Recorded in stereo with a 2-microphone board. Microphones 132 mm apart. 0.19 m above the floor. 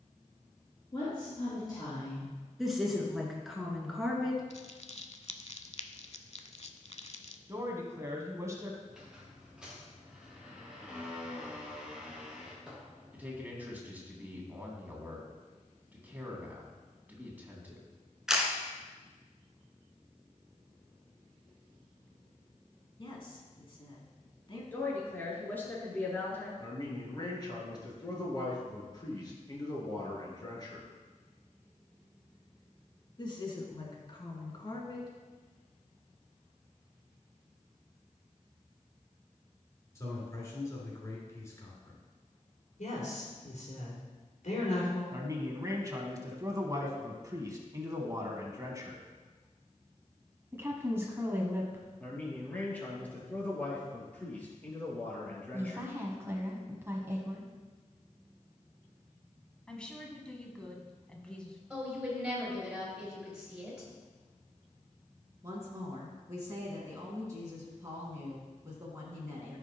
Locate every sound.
0.9 s a woman speaking: 30° left (ahead or behind), 2.5 m
2.6 s a woman speaking: centre (ahead or behind), 2 m
4.5 s crumpling: 55° left (ahead or behind), 0.5 m
7.5 s a woman speaking: 25° right (ahead or behind), 1.1 m
8.9 s a squeak: 5° right (ahead or behind), 2.5 m
13.1 s a man speaking: 15° right (ahead or behind), 1.8 m
18.3 s a camera shutter: 5° right (ahead or behind), 1.2 m
23.0 s a woman speaking: 40° left (ahead or behind), 2 m
24.7 s a woman speaking: 15° left (ahead or behind), 3 m
26.6 s a man speaking: 30° left (ahead or behind), 2.5 m
33.2 s a woman speaking: 35° left (ahead or behind), 2 m
40.0 s a man speaking: 25° left (ahead or behind), 3 m
42.8 s a woman speaking: 70° left (ahead or behind), 4 m
45.1 s a man speaking: 25° right (ahead or behind), 1.5 m
50.5 s a woman speaking: 20° right (ahead or behind), 1.0 m
52.0 s a man speaking: 15° left (ahead or behind), 3 m
55.5 s a woman speaking: 20° right (ahead or behind), 1.2 m
59.7 s a woman speaking: 5° left (ahead or behind), 1.3 m
61.7 s a woman speaking: 5° right (ahead or behind), 3.5 m
65.4 s a woman speaking: 25° right (ahead or behind), 1.9 m